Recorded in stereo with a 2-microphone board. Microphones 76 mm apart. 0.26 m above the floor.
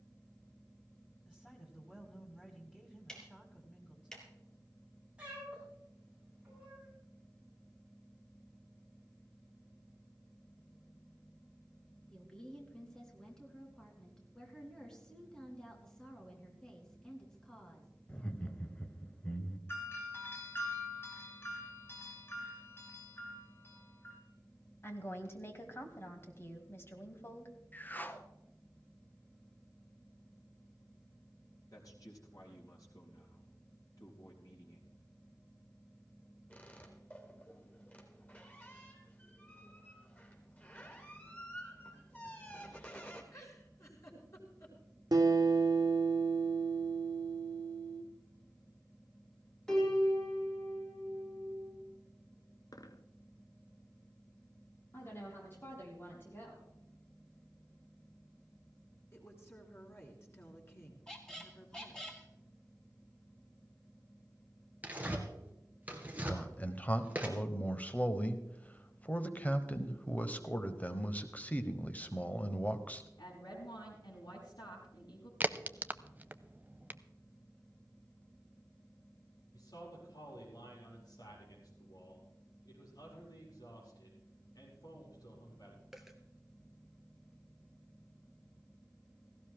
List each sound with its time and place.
1.3 s a woman speaking: 10° left (ahead or behind), 2 m
3.1 s ticking: 10° left (ahead or behind), 3 m
5.2 s a cat meowing: 15° right (ahead or behind), 7 m
12.1 s a woman speaking: 10° left (ahead or behind), 3.5 m
18.1 s laughter: 15° left (ahead or behind), 0.9 m
19.7 s a doorbell: 35° left (ahead or behind), 4 m
24.8 s a woman speaking: 35° left (ahead or behind), 2.0 m
27.7 s a whoosh: 25° left (ahead or behind), 0.9 m
31.7 s a man speaking: 55° left (ahead or behind), 4.5 m
36.5 s a squeak: 20° left (ahead or behind), 2.5 m
43.3 s a giggle: 45° left (ahead or behind), 5 m
45.1 s a guitar: 60° right (ahead or behind), 2 m
49.7 s a piano: 10° left (ahead or behind), 5 m
52.7 s a dropped coin: 55° left (ahead or behind), 0.9 m
54.9 s a woman speaking: 35° left (ahead or behind), 7 m
59.1 s a woman speaking: 35° left (ahead or behind), 3 m
61.1 s a squeak: 10° left (ahead or behind), 1.3 m
64.8 s tearing paper: 20° right (ahead or behind), 2.0 m
66.3 s a man speaking: 20° left (ahead or behind), 1.0 m
73.2 s a woman speaking: 75° left (ahead or behind), 6 m
75.4 s a crack: 25° right (ahead or behind), 0.5 m
79.5 s a man speaking: 60° left (ahead or behind), 7.5 m
85.9 s a dropped coin: 5° right (ahead or behind), 1.6 m